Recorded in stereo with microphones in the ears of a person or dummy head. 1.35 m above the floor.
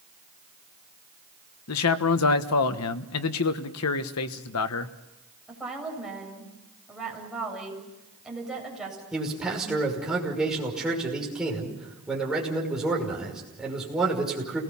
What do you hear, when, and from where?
1.7 s a man speaking: 75° left (ahead or behind), 1.3 m
5.5 s a woman speaking: 5° right (ahead or behind), 7.5 m
9.1 s a man speaking: 5° right (ahead or behind), 5.5 m